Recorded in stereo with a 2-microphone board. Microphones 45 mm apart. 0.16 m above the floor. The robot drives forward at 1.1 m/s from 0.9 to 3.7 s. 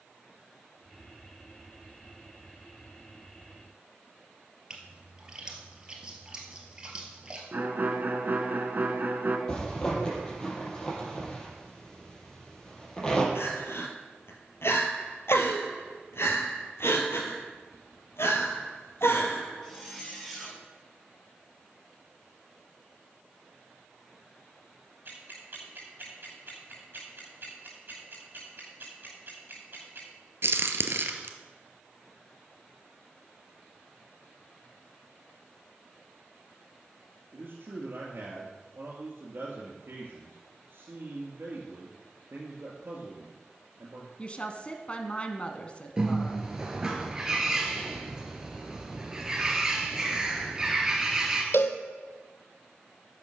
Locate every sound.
4.7 s a splash: 20° right (ahead or behind), 2.5 m
7.5 s a violin: 45° right (ahead or behind), 1.5 m
9.5 s a zipper: 15° left (ahead or behind), 4 m
13.3 s crying: 70° left (ahead or behind), 2.0 m
19.6 s a zipper: centre (ahead or behind), 4 m
25.1 s ticking: 50° right (ahead or behind), 5.5 m
30.4 s a crack: 65° right (ahead or behind), 1.1 m
37.3 s a man speaking: 50° right (ahead or behind), 2.5 m
44.2 s a woman speaking: 25° left (ahead or behind), 1.3 m
46.0 s a bird: 15° right (ahead or behind), 2 m
51.5 s a cowbell: 60° left (ahead or behind), 1.3 m